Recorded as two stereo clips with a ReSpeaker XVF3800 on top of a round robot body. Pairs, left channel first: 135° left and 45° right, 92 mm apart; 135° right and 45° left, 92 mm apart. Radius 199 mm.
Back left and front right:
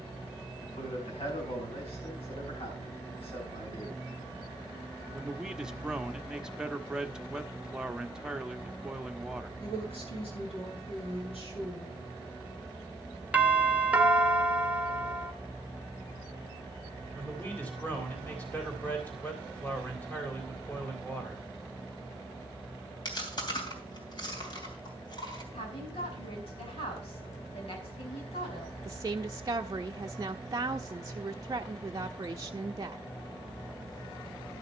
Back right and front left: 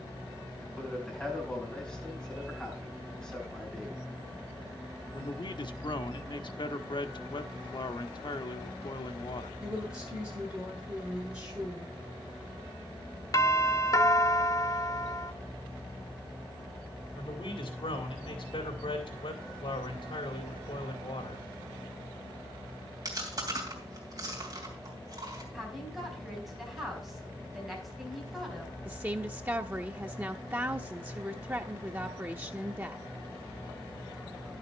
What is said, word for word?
We're at the head of all the greatest things that ever happened, except my baby. When the wheat is grown, it makes better bread to wet the flour entirely with boiling water. You will excuse me, Dorothy, and you sure. When the wheat is grown, it makes better bread to wet the flour entirely with boiling water. Having got rid to the house, the next thing he thought of, the same discovery has now thousands who were threatened with operation and death.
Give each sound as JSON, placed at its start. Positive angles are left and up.
{"t": 0.6, "sound": "a man speaking", "azimuth_deg": 145, "distance_m": 4.5}
{"t": 5.1, "sound": "a man speaking", "azimuth_deg": -125, "distance_m": 1.2}
{"t": 9.6, "sound": "a woman speaking", "azimuth_deg": 125, "distance_m": 8.0}
{"t": 13.3, "sound": "a doorbell", "azimuth_deg": -115, "distance_m": 1.3}
{"t": 17.1, "sound": "a man speaking", "azimuth_deg": -155, "distance_m": 3.5}
{"t": 23.1, "sound": "chewing", "azimuth_deg": 95, "distance_m": 3.0}
{"t": 25.5, "sound": "a woman speaking", "azimuth_deg": 130, "distance_m": 5.5}
{"t": 28.9, "sound": "a woman speaking", "azimuth_deg": -15, "distance_m": 0.8}